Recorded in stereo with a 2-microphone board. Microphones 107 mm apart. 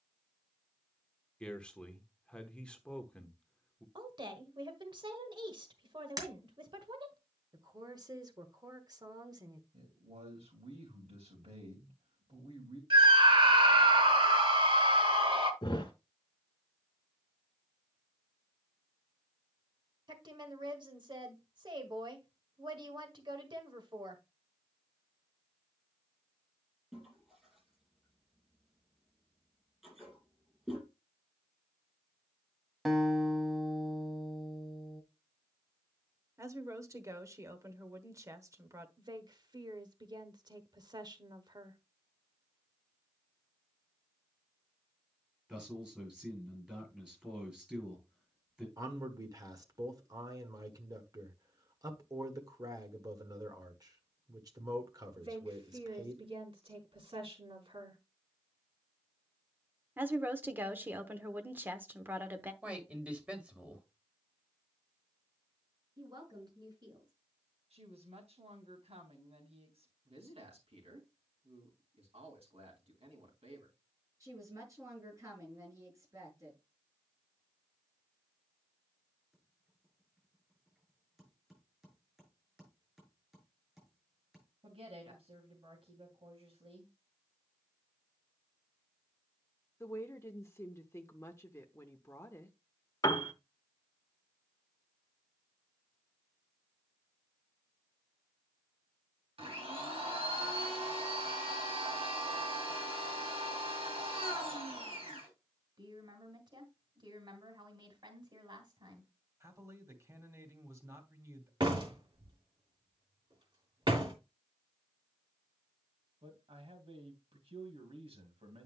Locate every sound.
1.4 s a man speaking: 10° left (ahead or behind), 1.1 m
4.0 s a woman speaking: 45° right (ahead or behind), 1.7 m
6.2 s breaking glass: 40° right (ahead or behind), 2.5 m
7.5 s a woman speaking: 40° right (ahead or behind), 1.3 m
9.7 s a man speaking: 70° right (ahead or behind), 4 m
12.9 s a scream: 50° right (ahead or behind), 1.6 m
15.6 s a thud: 50° left (ahead or behind), 1.4 m
20.1 s a woman speaking: 45° right (ahead or behind), 1.9 m
26.9 s a toilet flushing: 5° right (ahead or behind), 7 m
32.9 s a guitar: centre (ahead or behind), 1.3 m
36.4 s a woman speaking: 30° right (ahead or behind), 1.1 m
39.0 s a woman speaking: 40° right (ahead or behind), 1.0 m
45.5 s a man speaking: 10° right (ahead or behind), 7 m
48.8 s a man speaking: 35° right (ahead or behind), 1.5 m
55.2 s a woman speaking: 60° right (ahead or behind), 3.5 m
60.0 s a woman speaking: 20° right (ahead or behind), 1.0 m
62.6 s a man speaking: 10° right (ahead or behind), 2.5 m
66.0 s a woman speaking: 40° right (ahead or behind), 4.5 m
67.7 s a woman speaking: 70° right (ahead or behind), 3.5 m
70.0 s a man speaking: 70° right (ahead or behind), 3.5 m
74.2 s a woman speaking: 30° right (ahead or behind), 5 m
79.3 s typing on a keyboard: 5° right (ahead or behind), 7 m
84.6 s a woman speaking: 60° right (ahead or behind), 3 m
89.8 s a woman speaking: 25° left (ahead or behind), 0.8 m
93.0 s a piano: 40° left (ahead or behind), 0.9 m
99.4 s a blender: 60° right (ahead or behind), 5.5 m
105.8 s a woman speaking: 45° right (ahead or behind), 3 m
109.4 s a man speaking: 30° right (ahead or behind), 2 m
111.6 s a door slam: 50° right (ahead or behind), 2.5 m
116.2 s a man speaking: 60° right (ahead or behind), 2.5 m